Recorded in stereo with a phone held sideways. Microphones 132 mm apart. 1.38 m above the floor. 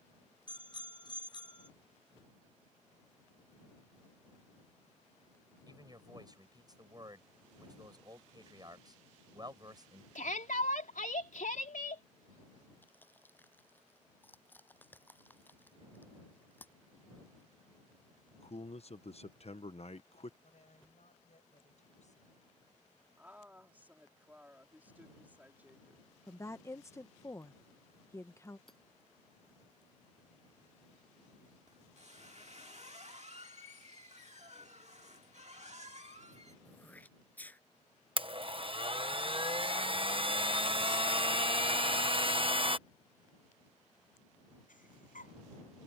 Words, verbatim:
Even your voice repeats the word which those old patriarchs, well versed in... Ten dollars? Are you kidding me? Coolness of the September night quick... But I am not yet ready to proceed. Ah, sighed Clara, who stood beside Jacob. From that instant forth, he encountered...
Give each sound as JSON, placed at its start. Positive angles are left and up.
{"t": 0.5, "sound": "a bicycle bell", "side_deg": 35}
{"t": 5.7, "sound": "a man speaking", "side_deg": -30}
{"t": 10.2, "sound": "a shout", "side_deg": 80}
{"t": 12.8, "sound": "crushing", "side_deg": 15}
{"t": 18.3, "sound": "a man speaking", "side_deg": 50}
{"t": 20.4, "sound": "a woman speaking", "side_deg": 65}
{"t": 23.2, "sound": "a woman speaking", "side_deg": -15}
{"t": 26.3, "sound": "a woman speaking", "side_deg": 20}
{"t": 28.7, "sound": "hammering", "side_deg": 5}
{"t": 31.7, "sound": "a squeak", "side_deg": -60}
{"t": 36.6, "sound": "throat clearing", "side_deg": 10}
{"t": 38.2, "sound": "a blender", "side_deg": -40}
{"t": 44.7, "sound": "breathing", "side_deg": 85}